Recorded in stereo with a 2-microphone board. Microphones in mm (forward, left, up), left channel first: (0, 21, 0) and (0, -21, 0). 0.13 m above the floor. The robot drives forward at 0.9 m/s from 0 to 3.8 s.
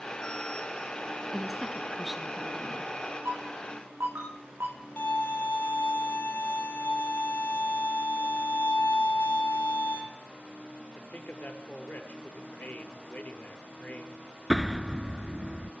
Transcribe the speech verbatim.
and a second cushion for the baby. Think of that poor wretch who was made waiting there, praying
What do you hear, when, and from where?
1.3 s a woman speaking: centre (ahead or behind), 1.2 m
3.2 s a ringtone: 80° right, 10 m
5.0 s a violin: 55° left (ahead or behind), 3.5 m
10.9 s a man speaking: 50° left (ahead or behind), 2 m
14.5 s an explosion: 10° right (ahead or behind), 0.5 m